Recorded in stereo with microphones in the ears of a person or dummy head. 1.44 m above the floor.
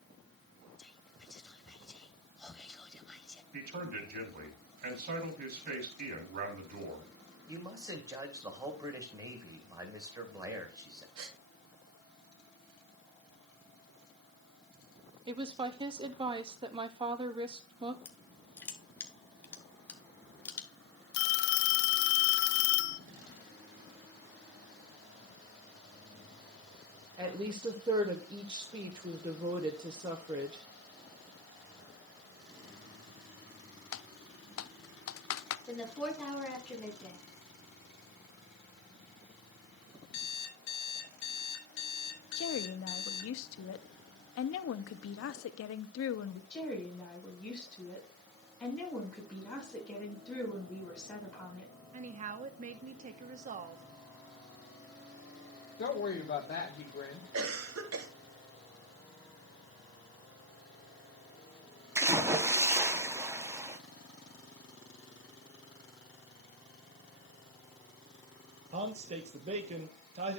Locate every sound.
0.8 s whispering: 5° right (ahead or behind), 0.7 m
3.5 s a man speaking: 45° right (ahead or behind), 2.5 m
7.5 s a man speaking: 10° right (ahead or behind), 1.7 m
11.2 s a gasp: 65° right (ahead or behind), 1.6 m
15.3 s a woman speaking: 15° right (ahead or behind), 0.8 m
18.1 s crushing: centre (ahead or behind), 1.1 m
21.1 s a phone ringing: 55° left (ahead or behind), 0.8 m
27.2 s a woman speaking: 15° right (ahead or behind), 0.9 m
33.9 s typing on a keyboard: 60° left (ahead or behind), 0.5 m
35.7 s a woman speaking: 5° right (ahead or behind), 6 m
40.1 s an alarm clock: 75° left (ahead or behind), 2 m
42.4 s a woman speaking: 75° left (ahead or behind), 0.6 m
46.5 s a woman speaking: centre (ahead or behind), 5 m
51.9 s a woman speaking: 35° right (ahead or behind), 0.8 m
55.8 s a woman speaking: 60° left (ahead or behind), 1.3 m
57.3 s a cough: 80° right, 1.4 m
62.0 s a splash: 25° right (ahead or behind), 0.7 m
68.7 s a man speaking: 45° right (ahead or behind), 1.0 m